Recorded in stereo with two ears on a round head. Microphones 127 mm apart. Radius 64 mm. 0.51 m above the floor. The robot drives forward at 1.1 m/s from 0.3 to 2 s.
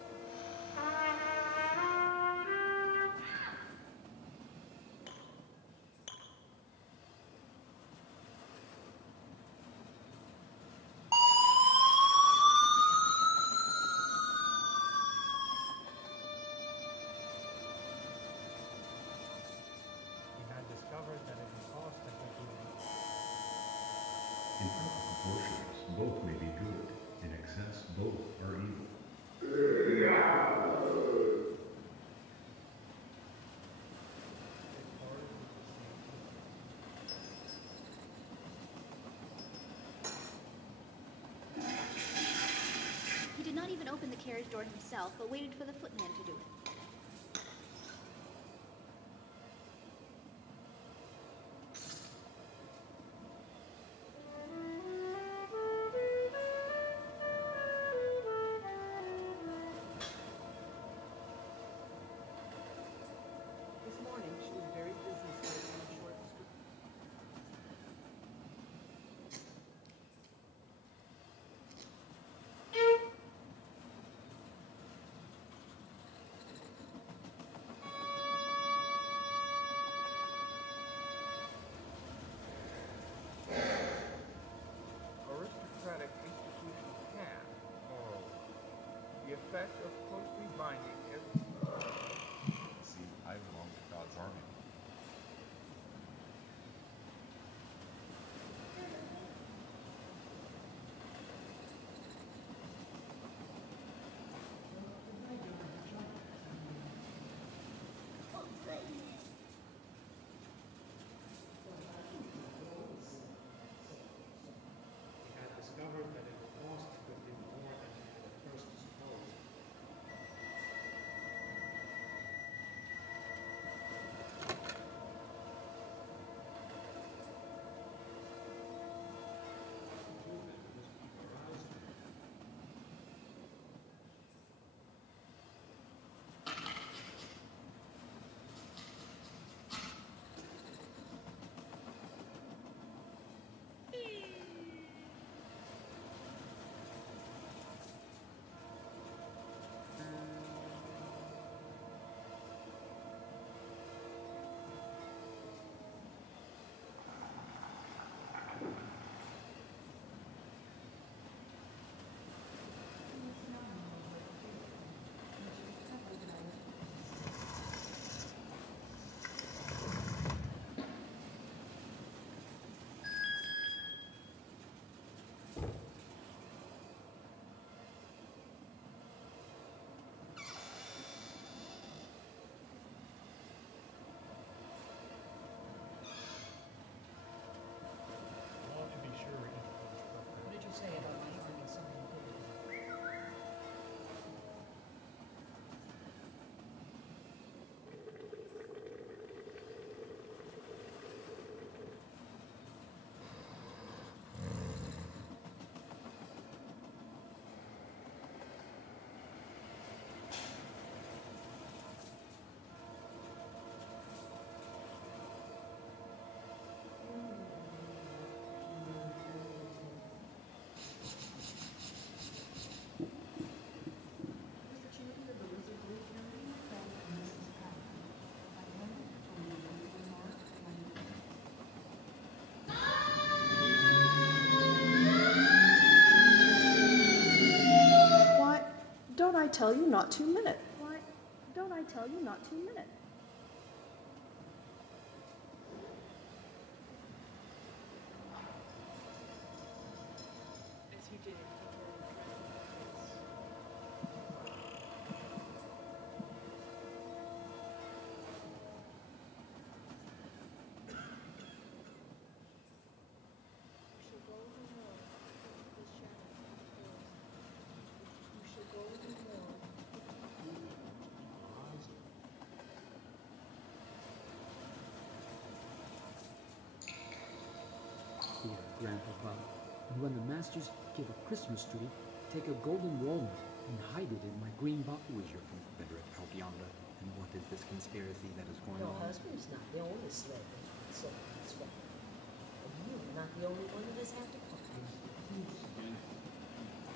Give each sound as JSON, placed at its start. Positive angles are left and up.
{"t": 0.8, "sound": "a trumpet", "side_deg": 55, "distance_m": 2.5}
{"t": 3.2, "sound": "a shout", "side_deg": -45, "distance_m": 4.5}
{"t": 5.1, "sound": "a clink", "side_deg": 55, "distance_m": 4.5}
{"t": 11.1, "sound": "a siren", "side_deg": -20, "distance_m": 3.5}
{"t": 15.8, "sound": "a violin", "side_deg": 25, "distance_m": 3.5}
{"t": 20.4, "sound": "a man speaking", "side_deg": -15, "distance_m": 2.0}
{"t": 22.8, "sound": "a buzzer", "side_deg": 50, "distance_m": 5.5}
{"t": 24.6, "sound": "a man speaking", "side_deg": -75, "distance_m": 3.0}
{"t": 29.4, "sound": "a scream", "side_deg": -60, "distance_m": 5.5}
{"t": 34.8, "sound": "a man speaking", "side_deg": -55, "distance_m": 2.5}
{"t": 37.1, "sound": "a doorbell", "side_deg": 60, "distance_m": 2.5}
{"t": 40.0, "sound": "cutlery clinking", "side_deg": -20, "distance_m": 0.7}
{"t": 41.5, "sound": "a toilet flushing", "side_deg": -70, "distance_m": 1.6}
{"t": 43.4, "sound": "a woman speaking", "side_deg": 0, "distance_m": 0.9}
{"t": 46.0, "sound": "breaking glass", "side_deg": -75, "distance_m": 3.5}
{"t": 51.7, "sound": "breaking glass", "side_deg": -80, "distance_m": 7.5}
{"t": 54.1, "sound": "a flute", "side_deg": 35, "distance_m": 1.4}
{"t": 59.9, "sound": "a whoosh", "side_deg": 5, "distance_m": 2.5}
{"t": 63.8, "sound": "a woman speaking", "side_deg": -15, "distance_m": 1.2}
{"t": 65.4, "sound": "cutlery clinking", "side_deg": -70, "distance_m": 7.0}
{"t": 69.3, "sound": "tape being pulled", "side_deg": -70, "distance_m": 3.0}
{"t": 72.7, "sound": "a violin", "side_deg": 60, "distance_m": 0.6}
{"t": 77.8, "sound": "a violin", "side_deg": -10, "distance_m": 1.3}
{"t": 81.6, "sound": "breathing", "side_deg": -60, "distance_m": 8.5}
{"t": 85.2, "sound": "a man speaking", "side_deg": -15, "distance_m": 1.6}
{"t": 91.3, "sound": "breathing", "side_deg": 30, "distance_m": 1.6}
{"t": 92.8, "sound": "a man speaking", "side_deg": 15, "distance_m": 2.5}
{"t": 98.8, "sound": "a child speaking", "side_deg": -85, "distance_m": 7.0}
{"t": 104.7, "sound": "a man speaking", "side_deg": 65, "distance_m": 8.5}
{"t": 108.2, "sound": "a woman speaking", "side_deg": -20, "distance_m": 2.5}
{"t": 111.6, "sound": "a woman speaking", "side_deg": -5, "distance_m": 9.5}
{"t": 115.2, "sound": "a man speaking", "side_deg": -85, "distance_m": 9.0}
{"t": 120.1, "sound": "a flute", "side_deg": 30, "distance_m": 1.0}
{"t": 124.2, "sound": "a microwave", "side_deg": -20, "distance_m": 0.6}
{"t": 130.2, "sound": "a man speaking", "side_deg": 85, "distance_m": 7.0}
{"t": 136.5, "sound": "chopping", "side_deg": 0, "distance_m": 7.5}
{"t": 140.4, "sound": "a thud", "side_deg": -45, "distance_m": 10.0}
{"t": 143.9, "sound": "singing", "side_deg": 0, "distance_m": 1.5}
{"t": 150.0, "sound": "a guitar", "side_deg": -5, "distance_m": 3.0}
{"t": 157.0, "sound": "boiling", "side_deg": -70, "distance_m": 5.0}
{"t": 158.6, "sound": "a piano", "side_deg": 5, "distance_m": 1.4}
{"t": 163.1, "sound": "a woman speaking", "side_deg": -60, "distance_m": 3.5}
{"t": 166.8, "sound": "a sliding door", "side_deg": 20, "distance_m": 0.7}
{"t": 170.8, "sound": "a snare drum", "side_deg": 35, "distance_m": 5.5}
{"t": 173.0, "sound": "an alarm", "side_deg": -5, "distance_m": 8.5}
{"t": 175.6, "sound": "knocking", "side_deg": 15, "distance_m": 1.1}
{"t": 180.4, "sound": "a cupboard door", "side_deg": -5, "distance_m": 2.5}
{"t": 186.0, "sound": "a cupboard door", "side_deg": 35, "distance_m": 8.5}
{"t": 188.6, "sound": "a man speaking", "side_deg": -60, "distance_m": 1.9}
{"t": 190.4, "sound": "a woman speaking", "side_deg": -50, "distance_m": 2.5}
{"t": 192.7, "sound": "a bird", "side_deg": 60, "distance_m": 3.5}
{"t": 197.9, "sound": "boiling", "side_deg": -10, "distance_m": 1.0}
{"t": 203.2, "sound": "snoring", "side_deg": -10, "distance_m": 1.0}
{"t": 207.5, "sound": "a bird", "side_deg": 70, "distance_m": 2.5}
{"t": 210.3, "sound": "a crack", "side_deg": 45, "distance_m": 1.2}
{"t": 217.0, "sound": "a woman speaking", "side_deg": -10, "distance_m": 9.0}
{"t": 220.8, "sound": "a whoosh", "side_deg": -40, "distance_m": 2.5}
{"t": 223.0, "sound": "tapping", "side_deg": -45, "distance_m": 3.0}
{"t": 224.6, "sound": "a man speaking", "side_deg": 65, "distance_m": 5.0}
{"t": 226.1, "sound": "a woman speaking", "side_deg": 5, "distance_m": 4.5}
{"t": 230.9, "sound": "a cupboard door", "side_deg": 0, "distance_m": 5.5}
{"t": 232.7, "sound": "a siren", "side_deg": 75, "distance_m": 9.0}
{"t": 238.4, "sound": "a woman speaking", "side_deg": 30, "distance_m": 1.0}
{"t": 240.8, "sound": "a woman speaking", "side_deg": 15, "distance_m": 0.9}
{"t": 245.6, "sound": "a zipper", "side_deg": 30, "distance_m": 7.0}
{"t": 250.9, "sound": "a woman speaking", "side_deg": -60, "distance_m": 1.8}
{"t": 254.0, "sound": "breathing", "side_deg": 20, "distance_m": 2.5}
{"t": 260.9, "sound": "a cough", "side_deg": -60, "distance_m": 3.0}
{"t": 263.9, "sound": "a woman speaking", "side_deg": 50, "distance_m": 1.9}
{"t": 268.3, "sound": "a woman speaking", "side_deg": 45, "distance_m": 2.0}
{"t": 270.4, "sound": "a man speaking", "side_deg": -35, "distance_m": 3.5}
{"t": 276.8, "sound": "dripping", "side_deg": 60, "distance_m": 9.5}
{"t": 278.4, "sound": "a man speaking", "side_deg": -20, "distance_m": 0.7}
{"t": 285.1, "sound": "a man speaking", "side_deg": -5, "distance_m": 1.1}
{"t": 288.8, "sound": "a woman speaking", "side_deg": -30, "distance_m": 1.8}
{"t": 294.7, "sound": "a man speaking", "side_deg": 65, "distance_m": 4.5}